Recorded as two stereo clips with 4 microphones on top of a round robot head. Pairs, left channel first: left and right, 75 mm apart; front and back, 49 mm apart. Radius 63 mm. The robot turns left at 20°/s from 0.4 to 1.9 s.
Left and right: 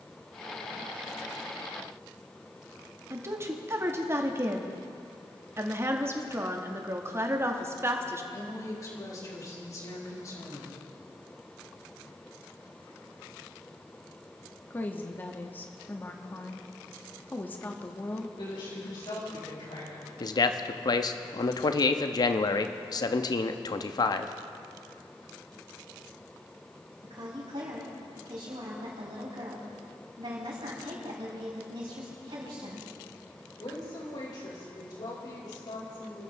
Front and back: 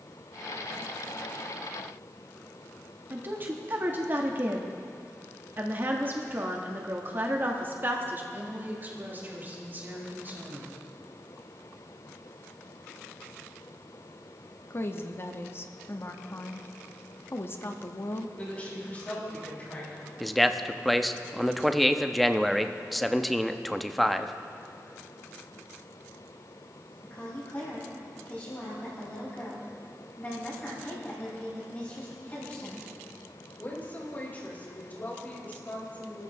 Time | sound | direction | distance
3.1 | a woman speaking | 135° right | 1.4 m
8.3 | a woman speaking | 130° left | 4.5 m
14.7 | a woman speaking | 30° left | 1.3 m
18.4 | a woman speaking | 60° left | 7.5 m
20.2 | a man speaking | 90° left | 0.9 m
27.0 | a woman speaking | 65° right | 5.5 m
33.6 | a woman speaking | 55° left | 5 m